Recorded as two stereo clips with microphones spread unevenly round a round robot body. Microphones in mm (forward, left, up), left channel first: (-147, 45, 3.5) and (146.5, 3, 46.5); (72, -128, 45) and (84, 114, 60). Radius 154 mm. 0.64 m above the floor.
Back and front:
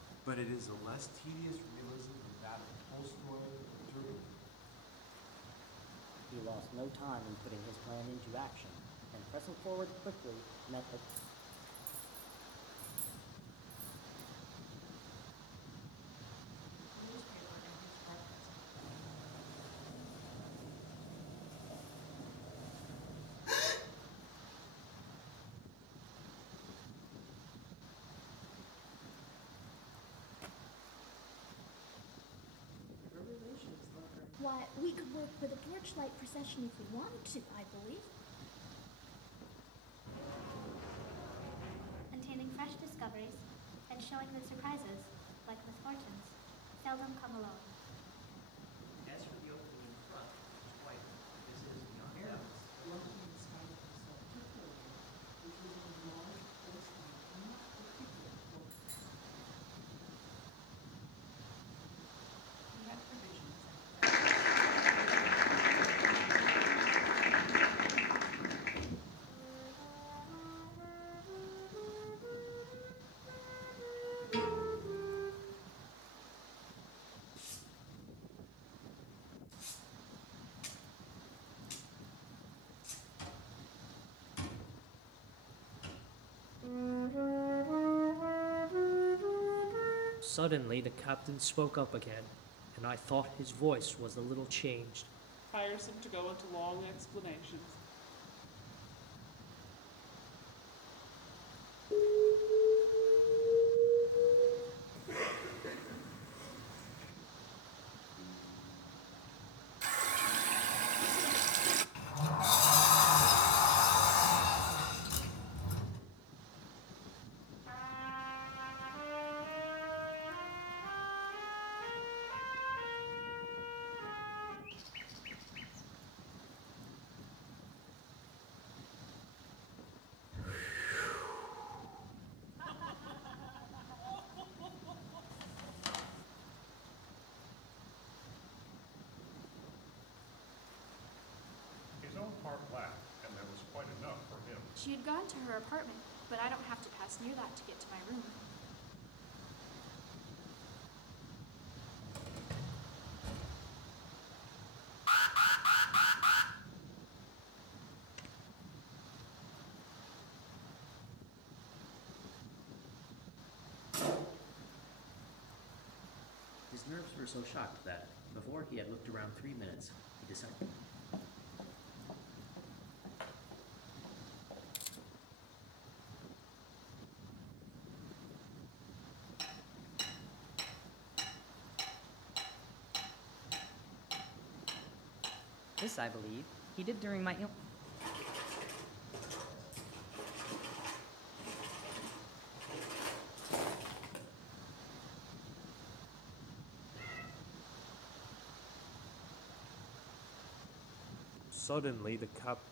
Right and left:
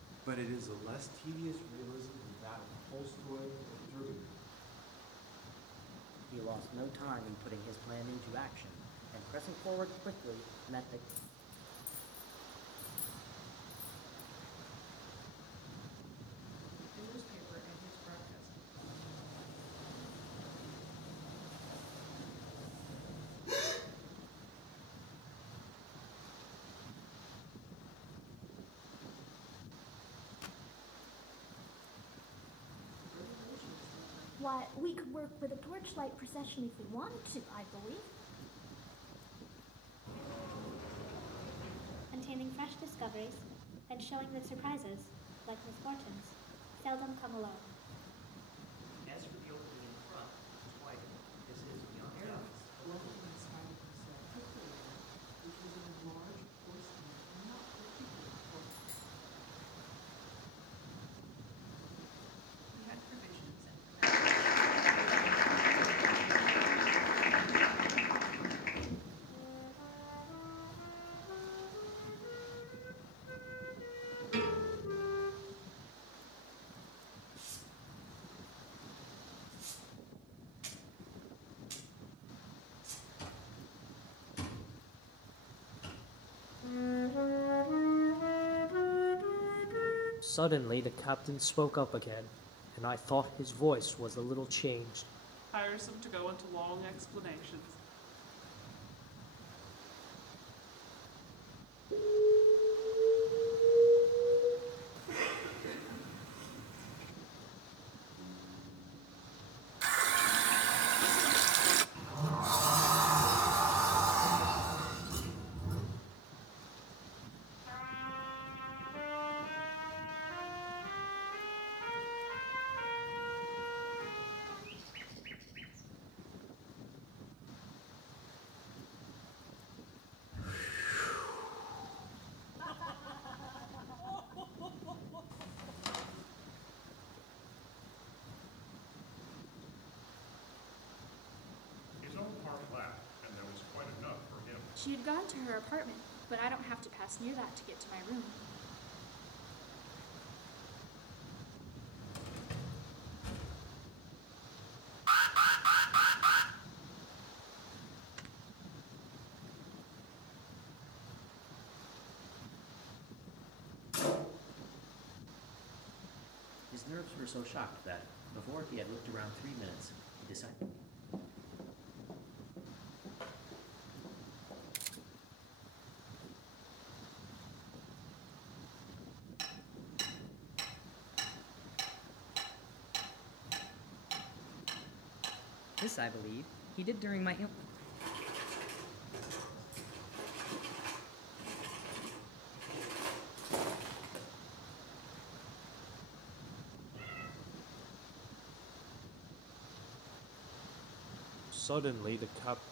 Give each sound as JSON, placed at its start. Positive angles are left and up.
{"t": 0.3, "sound": "a man speaking", "azimuth_deg": 135, "distance_m": 1.0}
{"t": 6.3, "sound": "a man speaking", "azimuth_deg": 65, "distance_m": 1.4}
{"t": 11.1, "sound": "keys jangling", "azimuth_deg": -75, "distance_m": 4.5}
{"t": 16.9, "sound": "a woman speaking", "azimuth_deg": 145, "distance_m": 4.5}
{"t": 18.8, "sound": "boiling", "azimuth_deg": -120, "distance_m": 9.0}
{"t": 23.5, "sound": "a gasp", "azimuth_deg": -165, "distance_m": 1.6}
{"t": 30.4, "sound": "a gunshot", "azimuth_deg": -95, "distance_m": 0.8}
{"t": 33.0, "sound": "a woman speaking", "azimuth_deg": 85, "distance_m": 8.5}
{"t": 34.4, "sound": "a woman speaking", "azimuth_deg": -165, "distance_m": 1.1}
{"t": 40.1, "sound": "footsteps", "azimuth_deg": -135, "distance_m": 4.5}
{"t": 42.1, "sound": "a woman speaking", "azimuth_deg": 20, "distance_m": 2.5}
{"t": 49.0, "sound": "a man speaking", "azimuth_deg": 115, "distance_m": 7.5}
{"t": 52.1, "sound": "a woman speaking", "azimuth_deg": 110, "distance_m": 5.5}
{"t": 58.7, "sound": "a bicycle bell", "azimuth_deg": -115, "distance_m": 7.0}
{"t": 62.7, "sound": "a woman speaking", "azimuth_deg": 65, "distance_m": 5.0}
{"t": 64.0, "sound": "a clap", "azimuth_deg": -140, "distance_m": 1.1}
{"t": 69.3, "sound": "a flute", "azimuth_deg": -90, "distance_m": 2.0}
{"t": 74.3, "sound": "a piano", "azimuth_deg": 115, "distance_m": 9.5}
{"t": 77.4, "sound": "tearing paper", "azimuth_deg": 140, "distance_m": 5.0}
{"t": 83.2, "sound": "an alarm clock", "azimuth_deg": -155, "distance_m": 6.0}
{"t": 86.6, "sound": "a flute", "azimuth_deg": -90, "distance_m": 1.3}
{"t": 90.2, "sound": "a man speaking", "azimuth_deg": -40, "distance_m": 0.5}
{"t": 95.5, "sound": "a woman speaking", "azimuth_deg": 110, "distance_m": 1.7}
{"t": 101.9, "sound": "an alarm", "azimuth_deg": 80, "distance_m": 6.0}
{"t": 105.0, "sound": "a cough", "azimuth_deg": 95, "distance_m": 3.0}
{"t": 108.2, "sound": "a piano", "azimuth_deg": 95, "distance_m": 10.0}
{"t": 109.8, "sound": "a running tap", "azimuth_deg": 60, "distance_m": 0.5}
{"t": 112.0, "sound": "a sliding door", "azimuth_deg": 170, "distance_m": 1.4}
{"t": 117.7, "sound": "a trumpet", "azimuth_deg": -120, "distance_m": 6.0}
{"t": 124.6, "sound": "a bird", "azimuth_deg": 170, "distance_m": 1.8}
{"t": 130.3, "sound": "a whoosh", "azimuth_deg": -95, "distance_m": 2.5}
{"t": 132.6, "sound": "laughter", "azimuth_deg": -20, "distance_m": 1.7}
{"t": 135.3, "sound": "a crack", "azimuth_deg": -135, "distance_m": 1.0}
{"t": 142.0, "sound": "a man speaking", "azimuth_deg": -95, "distance_m": 4.0}
{"t": 144.8, "sound": "a woman speaking", "azimuth_deg": 40, "distance_m": 1.5}
{"t": 151.7, "sound": "a cupboard door", "azimuth_deg": -85, "distance_m": 4.0}
{"t": 155.1, "sound": "an alarm", "azimuth_deg": 145, "distance_m": 1.5}
{"t": 158.2, "sound": "snoring", "azimuth_deg": 120, "distance_m": 0.8}
{"t": 163.9, "sound": "a door slam", "azimuth_deg": -85, "distance_m": 7.0}
{"t": 166.7, "sound": "a man speaking", "azimuth_deg": 135, "distance_m": 1.3}
{"t": 170.6, "sound": "running footsteps", "azimuth_deg": 120, "distance_m": 0.7}
{"t": 174.7, "sound": "a camera shutter", "azimuth_deg": 120, "distance_m": 0.6}
{"t": 179.4, "sound": "hammering", "azimuth_deg": 95, "distance_m": 6.5}
{"t": 185.8, "sound": "a man speaking", "azimuth_deg": -110, "distance_m": 0.7}
{"t": 187.6, "sound": "a drawer", "azimuth_deg": 105, "distance_m": 10.0}
{"t": 193.0, "sound": "footsteps", "azimuth_deg": 125, "distance_m": 4.5}
{"t": 196.9, "sound": "a cat meowing", "azimuth_deg": 85, "distance_m": 3.0}
{"t": 201.5, "sound": "a man speaking", "azimuth_deg": 140, "distance_m": 0.5}